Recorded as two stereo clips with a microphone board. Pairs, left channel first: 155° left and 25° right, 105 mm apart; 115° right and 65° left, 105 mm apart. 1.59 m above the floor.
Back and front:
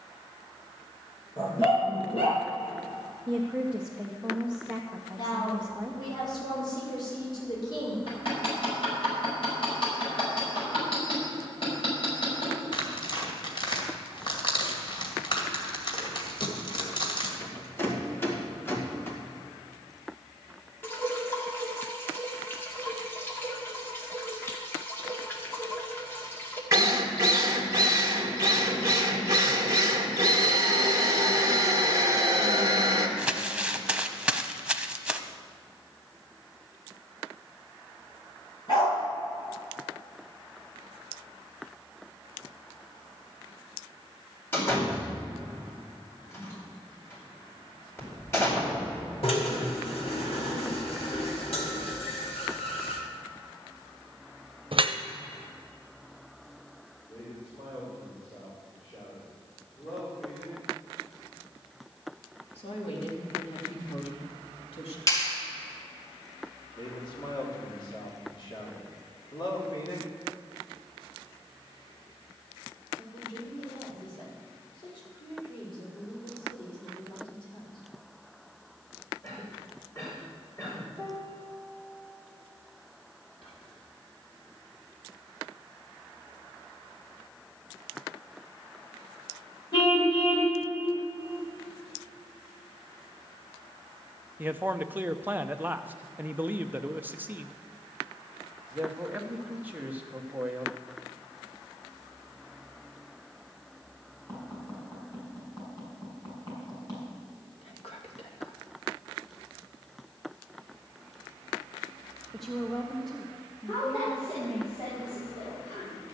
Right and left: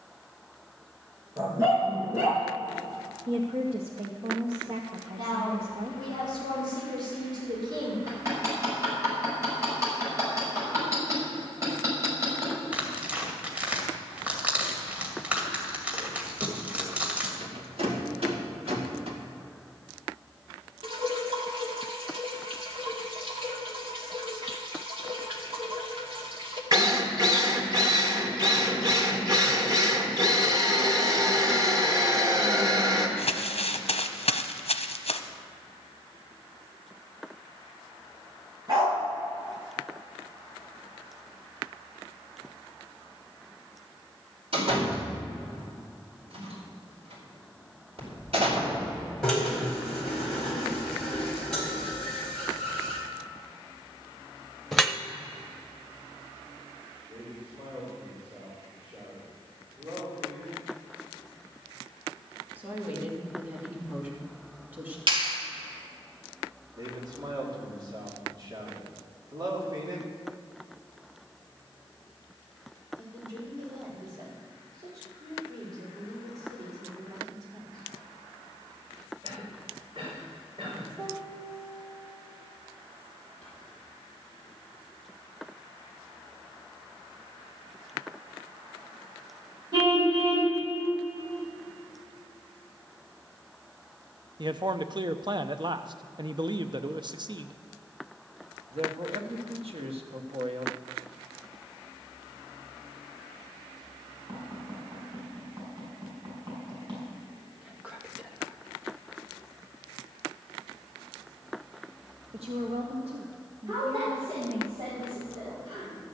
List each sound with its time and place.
1.4 s a dog barking: 125° left, 5 m; by 2.4 s 135° left, 5.5 m
3.3 s a woman speaking: 55° left, 1.1 m
5.2 s a woman speaking: 110° left, 5.5 m
8.1 s hammering: 125° left, 6 m
12.7 s tearing paper: 140° left, 2.5 m
17.4 s a rattle: 90° left, 2 m
20.8 s dripping: 90° left, 2 m
26.7 s a drill: 25° left, 1.9 m
33.2 s crumpling: 105° right, 0.8 m
38.7 s a dog barking: 120° left, 6 m
44.5 s a door slam: 90° left, 4.5 m
49.2 s a drill: 165° left, 4.5 m
54.7 s dripping: 25° right, 0.8 m
57.1 s a man speaking: 115° left, 5.5 m
62.5 s a woman speaking: 140° left, 3 m
65.1 s a clap: 105° left, 2 m
66.8 s a man speaking: 115° left, 3.5 m
73.0 s a woman speaking: 120° left, 5.5 m
79.2 s a cough: 100° left, 5 m
81.0 s a piano: 100° left, 4 m
83.4 s whispering: 175° left, 4.5 m
89.7 s a car horn: 115° left, 6 m
94.4 s a man speaking: 45° left, 0.6 m
98.7 s a man speaking: 50° left, 1.4 m
104.3 s tapping: 110° left, 6 m
107.6 s whispering: 145° left, 2.5 m
112.3 s a woman speaking: 70° left, 1.1 m
113.7 s a woman speaking: 115° left, 5 m